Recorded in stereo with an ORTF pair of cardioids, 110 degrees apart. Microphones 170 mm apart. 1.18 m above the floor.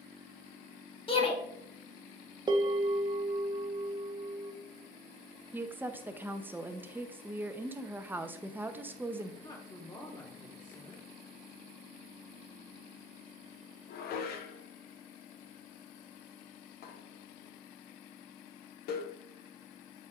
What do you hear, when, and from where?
1.1 s a shout: 30° left, 2.5 m
2.5 s a bell: 25° right, 0.9 m
5.5 s a woman speaking: 10° right, 0.8 m
9.4 s a woman speaking: 25° left, 3.5 m
13.9 s dishes clattering: 65° left, 1.0 m